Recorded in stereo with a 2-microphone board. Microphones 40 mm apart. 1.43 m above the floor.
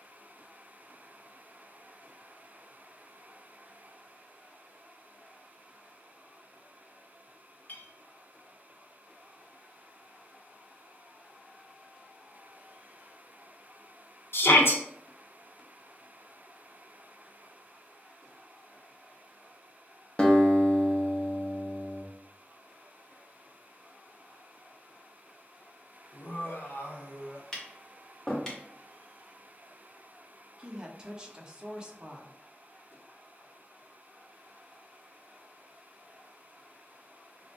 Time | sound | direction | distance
7.7 | a clink | 45° left (ahead or behind) | 0.6 m
14.3 | a shout | 80° left | 0.8 m
20.2 | a guitar | 25° left (ahead or behind) | 0.6 m
26.1 | laughter | 65° left (ahead or behind) | 0.6 m
27.5 | tapping | 10° left (ahead or behind) | 0.9 m
30.6 | a woman speaking | 25° right (ahead or behind) | 0.7 m